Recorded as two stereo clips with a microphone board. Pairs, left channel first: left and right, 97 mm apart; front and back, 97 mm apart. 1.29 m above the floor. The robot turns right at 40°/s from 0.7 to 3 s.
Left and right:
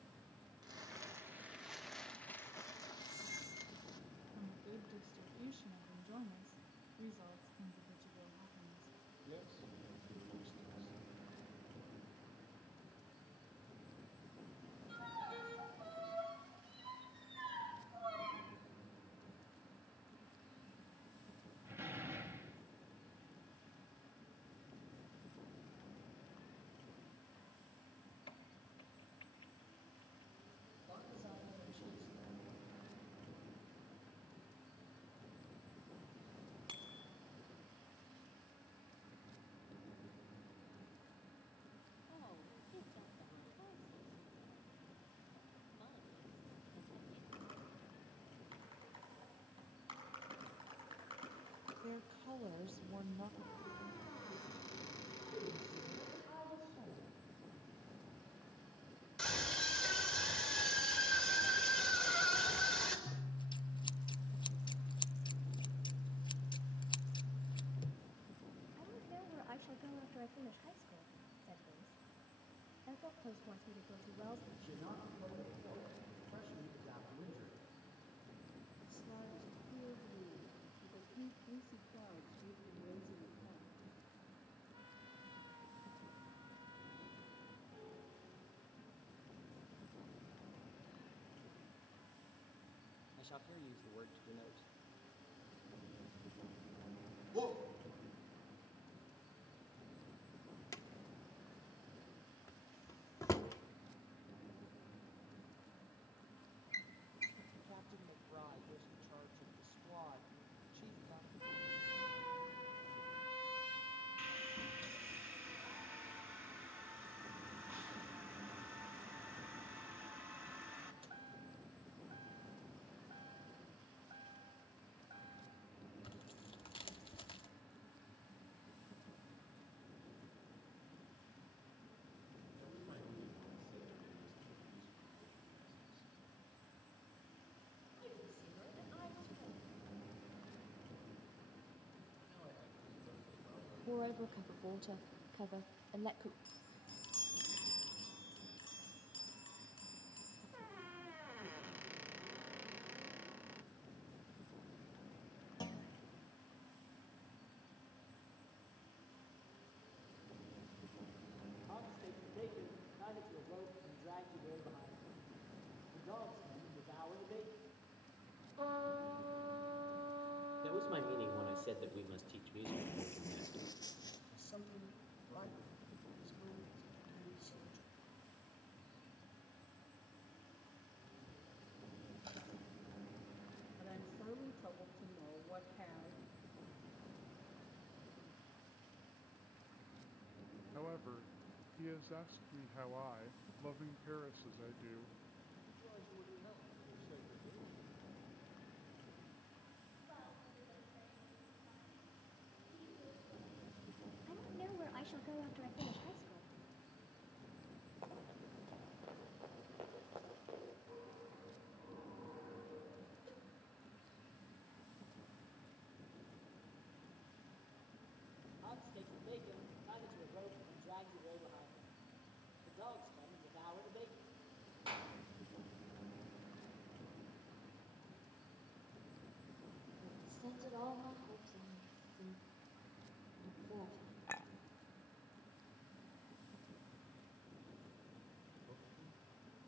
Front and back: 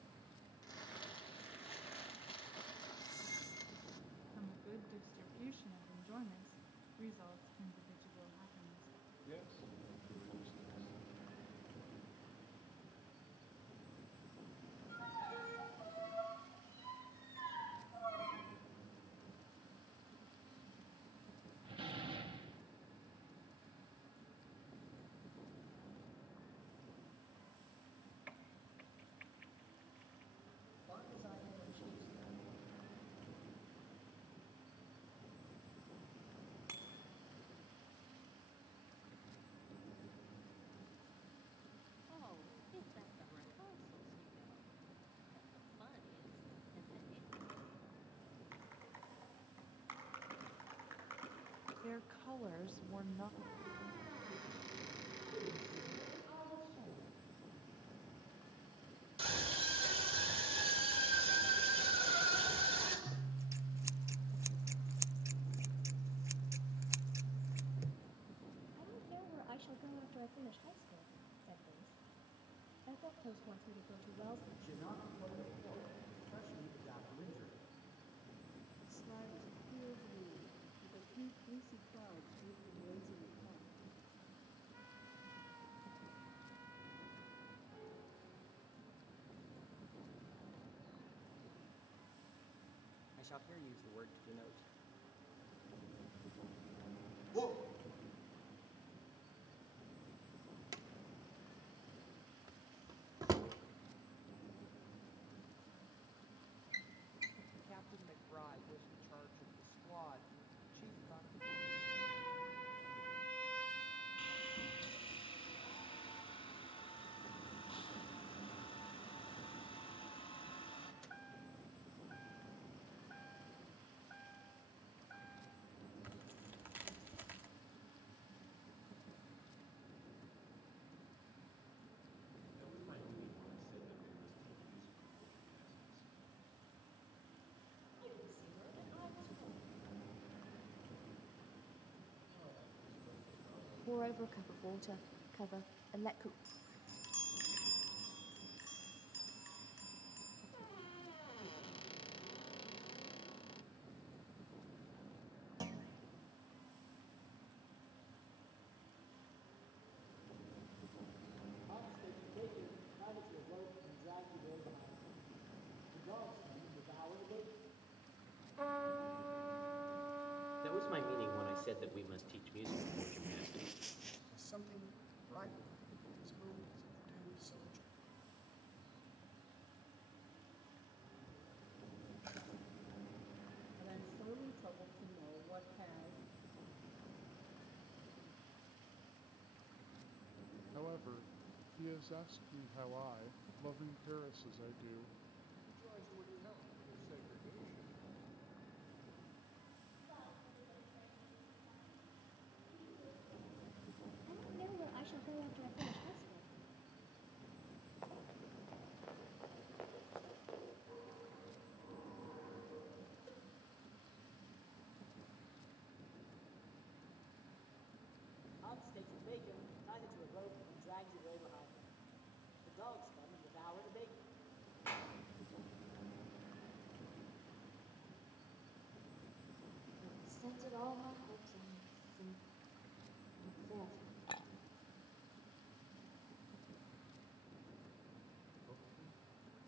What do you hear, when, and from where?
0.6 s crumpling: 45° right, 1.8 m; by 4.0 s 45° left, 1.8 m
3.0 s a squeak: 45° right, 1.9 m
4.3 s a woman speaking: 110° right, 2.5 m
9.2 s a man speaking: 75° right, 2.5 m
14.9 s a violin: 65° right, 7.5 m
21.6 s a door slam: 155° right, 1.4 m
28.3 s a crack: 110° left, 2.5 m
30.9 s a man speaking: 105° right, 8.5 m
36.7 s a bicycle bell: 120° right, 3 m
42.1 s a woman speaking: 90° left, 2.5 m
47.3 s typing on a keyboard: 115° right, 6.5 m
51.8 s a woman speaking: 105° right, 1.4 m
53.4 s a squeak: 140° left, 4.5 m
55.2 s a woman speaking: 175° left, 9.5 m
59.2 s a scream: 175° left, 6 m
63.1 s scissors: 120° left, 0.5 m
68.8 s a woman speaking: 150° right, 1.9 m
74.5 s a man speaking: 70° right, 7 m
78.8 s a woman speaking: 60° left, 2 m
84.7 s a trumpet: 120° right, 2 m
87.7 s a piano: 115° right, 6.5 m
93.2 s a man speaking: 60° left, 1.5 m
97.3 s a shout: 50° right, 3.5 m
100.7 s a drawer: 140° left, 1.2 m
107.6 s a woman speaking: 70° right, 1.6 m
111.4 s a trumpet: 75° right, 4 m
114.2 s sawing: 20° right, 4 m
121.0 s a chime: 80° right, 1.5 m
126.0 s tearing paper: 110° left, 1.9 m
132.6 s a man speaking: 125° right, 9.5 m
138.0 s a woman speaking: 170° left, 6.5 m
142.2 s a man speaking: 170° right, 5 m
143.9 s a woman speaking: 55° right, 1.1 m
146.4 s a chime: 125° left, 8 m
150.5 s a squeak: 20° right, 0.7 m
155.6 s a clunk: 130° left, 1.7 m
161.7 s a man speaking: 175° right, 4 m
168.6 s a trumpet: 105° right, 1.8 m
170.6 s a man speaking: 80° right, 4 m
172.7 s running footsteps: 150° left, 1.7 m; by 174.2 s 80° left, 1.8 m
174.3 s a man speaking: 95° left, 3.5 m
181.0 s a camera shutter: 115° right, 5.5 m
183.8 s a woman speaking: 170° left, 2.5 m
190.7 s a man speaking: 160° right, 0.6 m
195.7 s a man speaking: 125° left, 4.5 m
200.1 s a woman speaking: 160° right, 8.5 m
204.3 s a woman speaking: straight behind, 3 m
205.8 s an explosion: 100° left, 4.5 m
208.0 s running footsteps: 85° right, 8.5 m; by 210.7 s 95° right, 7.5 m
210.9 s a dropped coin: 140° right, 9 m
213.3 s a cowbell: 65° right, 6.5 m
218.6 s a man speaking: 65° right, 4 m
224.9 s a clap: 65° right, 4.5 m
230.0 s a woman speaking: 125° right, 4 m
234.3 s a clink: 25° left, 0.5 m
238.7 s a man speaking: 110° right, 4 m